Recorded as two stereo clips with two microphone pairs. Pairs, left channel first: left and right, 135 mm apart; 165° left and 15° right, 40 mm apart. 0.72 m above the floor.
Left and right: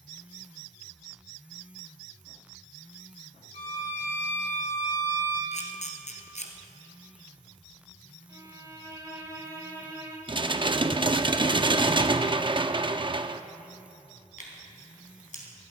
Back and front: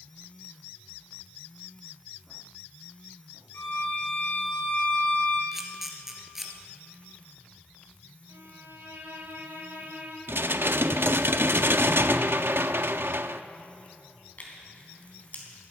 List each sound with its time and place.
3.5 s a violin: 135° left, 2.5 m
5.5 s a camera shutter: 65° left, 1.9 m
8.3 s a violin: 25° right, 2.5 m
10.3 s dishes clattering: 35° right, 0.5 m
14.4 s tearing paper: 115° left, 3.5 m